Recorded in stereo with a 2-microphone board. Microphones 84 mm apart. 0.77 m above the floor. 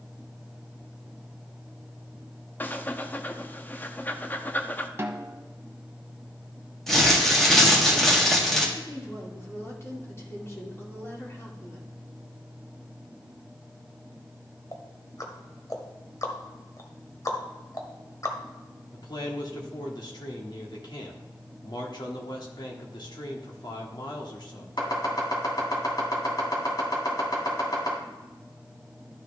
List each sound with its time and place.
2.6 s breathing: 20° left (ahead or behind), 0.6 m
5.0 s a snare drum: 35° right (ahead or behind), 0.9 m
6.9 s crumpling: 5° left (ahead or behind), 1.7 m
8.8 s a woman speaking: 35° left (ahead or behind), 2 m
14.7 s ticking: 45° left (ahead or behind), 1.2 m
18.9 s a man speaking: 60° left (ahead or behind), 1.6 m
24.8 s chopping: 55° left (ahead or behind), 2.5 m